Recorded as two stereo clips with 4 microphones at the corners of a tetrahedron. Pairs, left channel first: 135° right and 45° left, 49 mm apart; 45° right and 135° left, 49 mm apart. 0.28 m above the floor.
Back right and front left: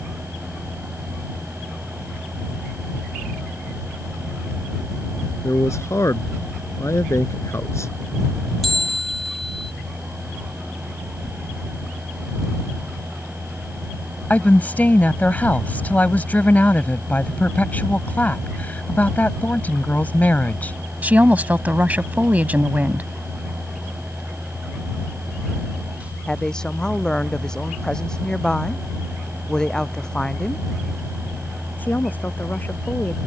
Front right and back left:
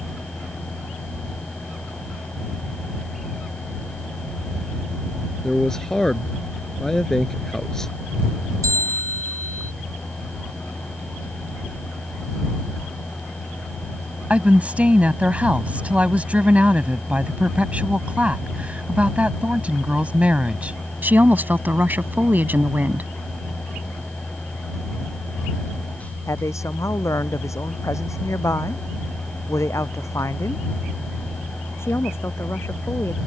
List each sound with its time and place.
5.4 s a man speaking: 125° right
8.6 s a bell: 140° left
14.3 s a woman speaking: 175° right
21.0 s a woman speaking: 95° left
26.3 s a woman speaking: 60° right
31.8 s a woman speaking: 80° right